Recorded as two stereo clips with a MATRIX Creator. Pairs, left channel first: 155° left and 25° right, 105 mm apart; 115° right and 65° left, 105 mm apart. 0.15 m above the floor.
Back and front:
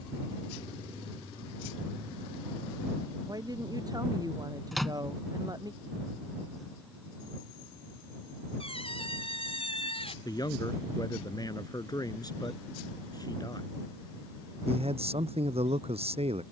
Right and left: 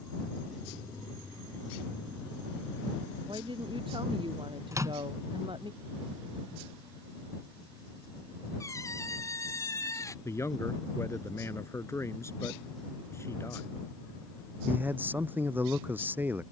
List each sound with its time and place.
3.3 s a woman speaking: 30° left
4.7 s a microwave: 70° left
8.6 s a squeak: 175° right
10.2 s a man speaking: 165° right
14.7 s a man speaking: 5° right